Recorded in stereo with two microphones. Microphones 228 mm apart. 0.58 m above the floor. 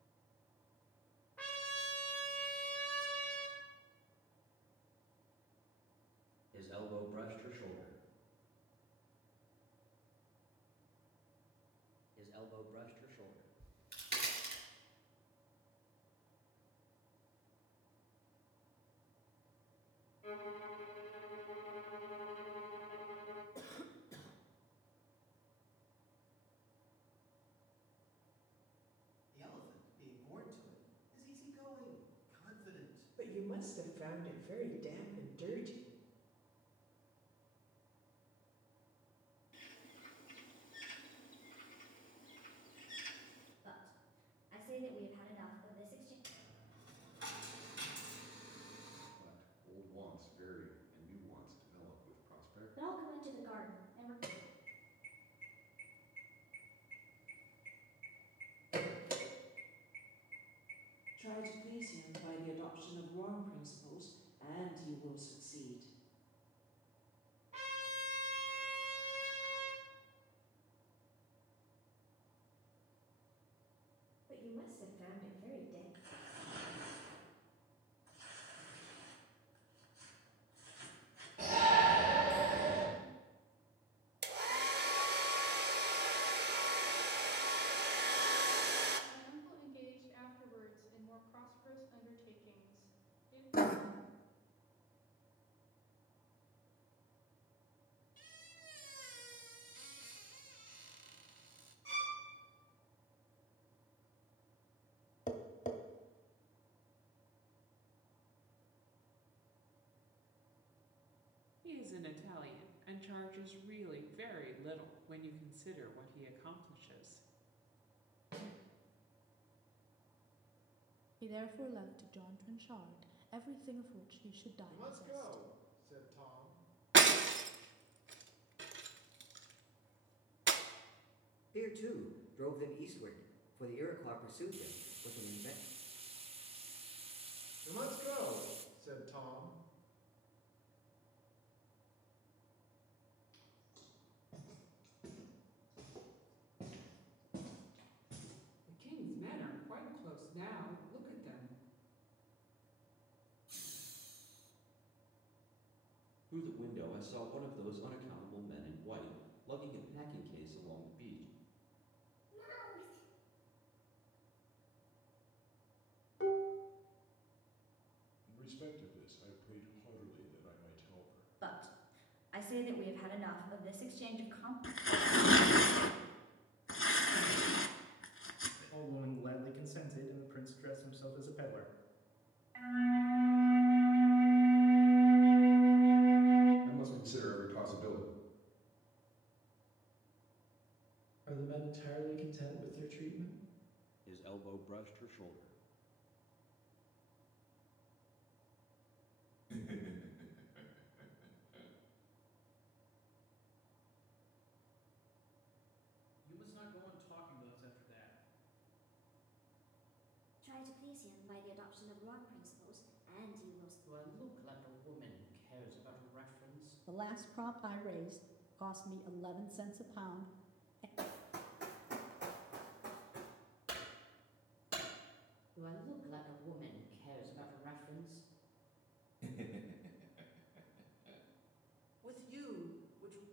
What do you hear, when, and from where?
1.4 s a trumpet: 5° left (ahead or behind), 1.8 m
6.5 s a man speaking: 60° right (ahead or behind), 2.5 m
12.2 s a man speaking: 40° right (ahead or behind), 1.4 m
13.6 s a crack: 45° right (ahead or behind), 3.5 m
20.2 s a violin: 30° left (ahead or behind), 0.9 m
23.6 s a cough: 15° left (ahead or behind), 1.2 m
29.3 s a man speaking: 10° right (ahead or behind), 5 m
33.2 s a woman speaking: 70° right (ahead or behind), 4.5 m
39.5 s a bird: 35° left (ahead or behind), 0.8 m
43.6 s a woman speaking: 35° right (ahead or behind), 2.5 m
46.2 s a dropped coin: 50° right (ahead or behind), 3.5 m
49.2 s a man speaking: 45° right (ahead or behind), 3 m
52.8 s a woman speaking: 45° right (ahead or behind), 1.7 m
54.2 s an alarm: 40° right (ahead or behind), 1.4 m
61.2 s a woman speaking: 35° left (ahead or behind), 1.4 m
67.5 s a trumpet: 30° right (ahead or behind), 2 m
74.3 s a woman speaking: centre (ahead or behind), 2.5 m
75.9 s tearing paper: 50° right (ahead or behind), 2.5 m
81.4 s a shout: 35° right (ahead or behind), 4 m
84.2 s a hair dryer: 50° right (ahead or behind), 0.7 m
89.1 s a woman speaking: 15° left (ahead or behind), 2.5 m
93.5 s writing: 40° left (ahead or behind), 0.8 m
98.2 s a squeak: 55° right (ahead or behind), 0.8 m
101.8 s a violin: 65° right (ahead or behind), 3.5 m
105.3 s tapping: 35° left (ahead or behind), 1.0 m
111.6 s a woman speaking: 55° right (ahead or behind), 0.9 m
118.3 s a snare drum: 50° right (ahead or behind), 2.5 m
121.2 s a woman speaking: 20° right (ahead or behind), 0.6 m
124.7 s a man speaking: 30° right (ahead or behind), 1.9 m
126.9 s breaking glass: 55° right (ahead or behind), 0.5 m
131.5 s a man speaking: 50° left (ahead or behind), 1.2 m
134.5 s frying: 25° right (ahead or behind), 0.5 m
137.7 s a man speaking: 60° right (ahead or behind), 1.8 m
143.3 s footsteps: 15° left (ahead or behind), 4.5 m; by 148.4 s 60° right (ahead or behind), 3 m
148.7 s a woman speaking: 25° right (ahead or behind), 2.5 m
153.5 s laughter: 45° right (ahead or behind), 1.3 m
156.3 s a man speaking: 50° right (ahead or behind), 2 m
162.3 s a child speaking: 30° left (ahead or behind), 5 m
166.2 s dishes clattering: 60° left (ahead or behind), 1.1 m
168.3 s a man speaking: 20° left (ahead or behind), 1.3 m
171.4 s a woman speaking: 55° right (ahead or behind), 1.7 m
174.6 s tearing paper: 65° left (ahead or behind), 0.5 m
178.6 s a man speaking: 55° left (ahead or behind), 1.2 m
182.6 s a flute: 5° right (ahead or behind), 1.2 m
186.7 s a man speaking: 40° right (ahead or behind), 3 m
191.3 s a man speaking: 45° left (ahead or behind), 3 m
194.1 s a man speaking: 30° left (ahead or behind), 0.6 m
199.5 s laughter: 5° left (ahead or behind), 4 m
206.2 s a man speaking: 45° left (ahead or behind), 1.2 m
210.4 s a woman speaking: 40° right (ahead or behind), 1.1 m
213.8 s a woman speaking: 35° right (ahead or behind), 2.5 m
216.9 s a woman speaking: 20° right (ahead or behind), 0.7 m
221.0 s running footsteps: 50° right (ahead or behind), 1.5 m
223.7 s a clunk: 85° right, 4.5 m
225.6 s a woman speaking: 40° right (ahead or behind), 1.4 m
229.2 s laughter: 35° right (ahead or behind), 2.5 m
232.0 s a woman speaking: 50° right (ahead or behind), 1.9 m